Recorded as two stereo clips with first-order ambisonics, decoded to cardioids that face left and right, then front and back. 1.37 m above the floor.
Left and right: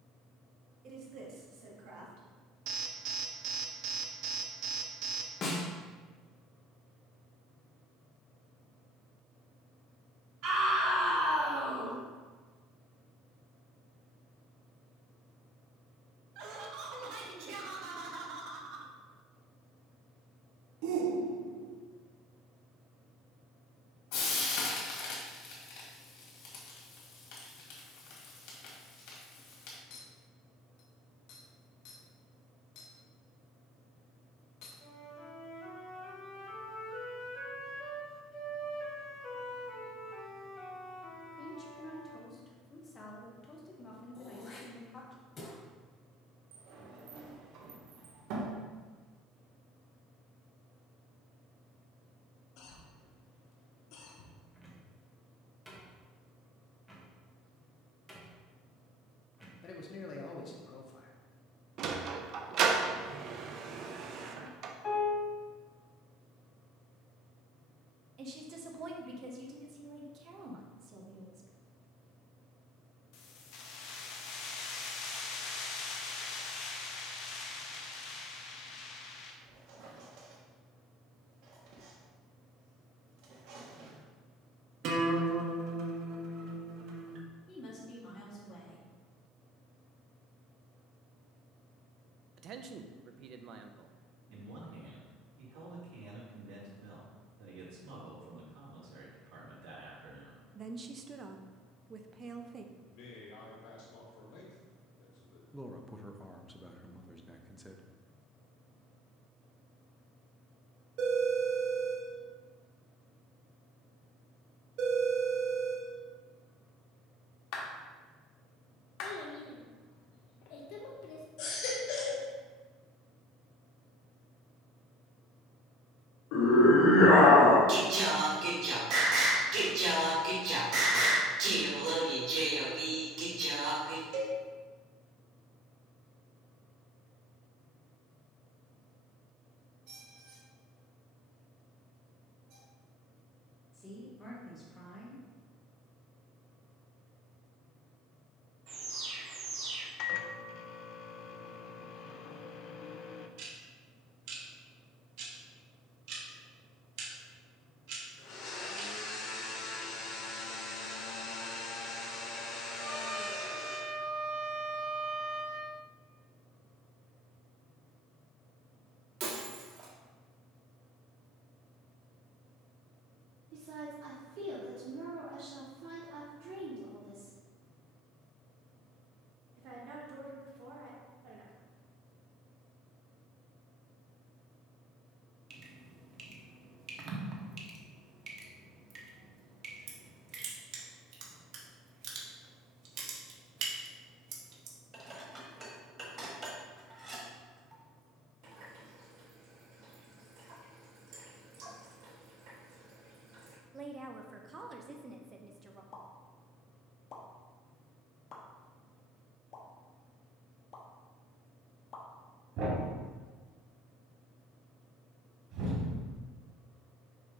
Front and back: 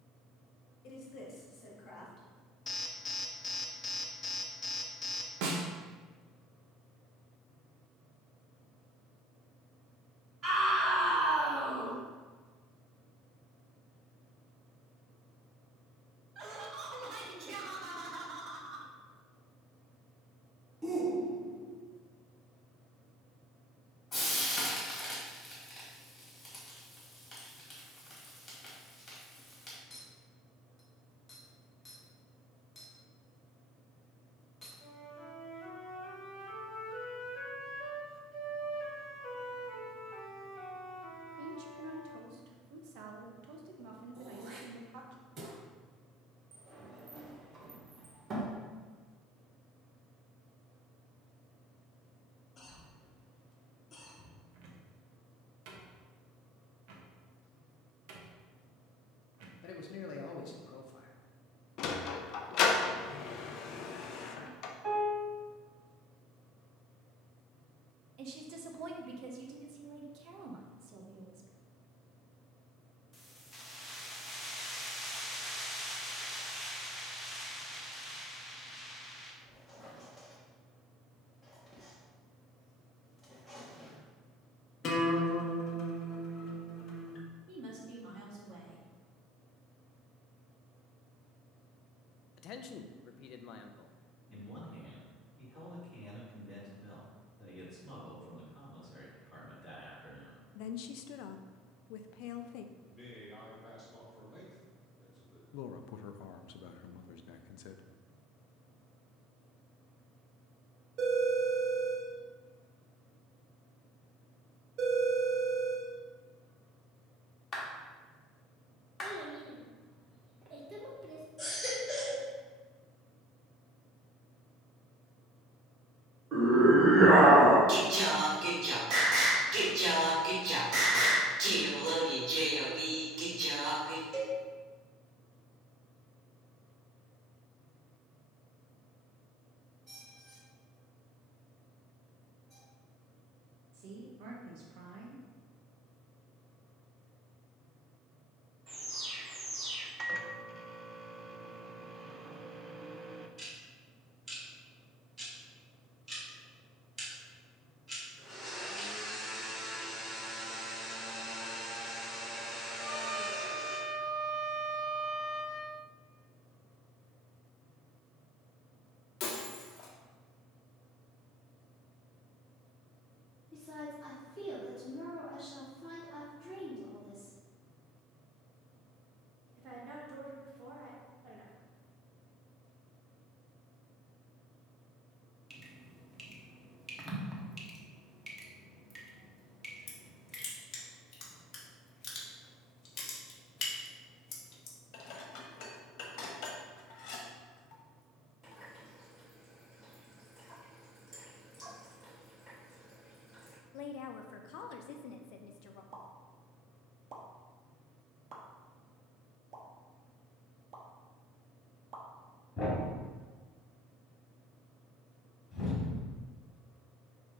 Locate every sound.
0.8 s a woman speaking: 40° right, 1.5 m; by 2.3 s 60° right, 2.5 m
2.7 s an alarm: 70° right, 0.6 m
5.4 s a snare drum: 150° left, 1.2 m
10.4 s a scream: 105° right, 3 m
16.4 s laughter: 120° right, 1.2 m
20.8 s a shout: 95° right, 0.7 m
24.1 s frying: 75° left, 2.5 m
29.9 s a clink: 80° left, 1.3 m
34.8 s a flute: 110° left, 1.2 m
41.3 s a woman speaking: 160° left, 1.2 m
44.1 s throat clearing: 135° left, 1.5 m
46.5 s a sliding door: 115° right, 1.1 m
52.6 s a cough: 65° left, 1.3 m
54.5 s a cupboard door: 175° right, 1.2 m
59.6 s a man speaking: 35° left, 0.8 m
61.8 s a sliding door: 40° right, 0.6 m
64.8 s a piano: 120° left, 1.2 m
68.2 s a woman speaking: 145° right, 1.0 m
73.1 s keys jangling: 90° left, 1.2 m
79.4 s a squeak: 90° right, 1.4 m
84.8 s a guitar: 55° right, 1.1 m
87.5 s a woman speaking: 145° left, 2 m
92.4 s a man speaking: 40° right, 0.5 m
94.3 s a man speaking: 90° right, 3 m
100.5 s a woman speaking: 20° right, 0.5 m
102.8 s a man speaking: 85° left, 2.5 m
105.5 s a man speaking: straight ahead, 0.5 m
111.0 s a phone ringing: 125° right, 2.5 m
117.5 s a clap: 70° left, 1.5 m
119.0 s a child speaking: 110° left, 1.6 m
121.4 s a baby crying: 85° left, 2.5 m
126.3 s a scream: 115° left, 1.8 m
127.7 s singing: 130° right, 2.5 m
134.1 s a cowbell: 105° right, 2 m
139.9 s a squeak: 105° right, 2.5 m
143.7 s a woman speaking: 170° left, 1.0 m
148.7 s an alarm: 115° right, 2.5 m
150.0 s a microwave: 115° left, 0.5 m
153.4 s ticking: 105° right, 1.5 m
158.2 s a blender: 75° left, 2.5 m
162.8 s a trumpet: 115° right, 3 m
169.2 s breaking glass: 45° right, 1.3 m
173.5 s a woman speaking: 85° right, 3 m
179.6 s a woman speaking: 120° right, 1.8 m
185.5 s dripping: 105° right, 0.9 m
189.9 s crushing: 55° right, 1.3 m
194.9 s dishes clattering: 15° right, 1.3 m
198.4 s a running tap: 100° right, 3 m
203.7 s a woman speaking: 20° right, 0.8 m
205.9 s a pop: 135° left, 1.0 m
212.6 s a thud: 65° right, 2 m